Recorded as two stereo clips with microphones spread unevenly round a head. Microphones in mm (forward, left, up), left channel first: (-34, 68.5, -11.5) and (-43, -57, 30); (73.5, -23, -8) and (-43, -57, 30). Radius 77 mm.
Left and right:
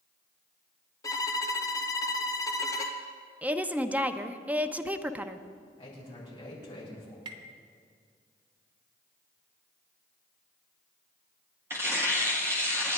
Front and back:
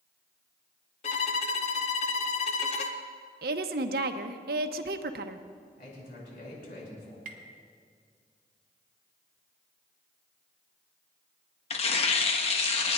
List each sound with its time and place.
1.0 s a violin: 10° left, 0.9 m
3.4 s a woman speaking: straight behind, 0.7 m
5.8 s a man speaking: 25° left, 5.5 m
7.2 s tapping: 150° right, 1.6 m
11.7 s tearing paper: 15° right, 1.4 m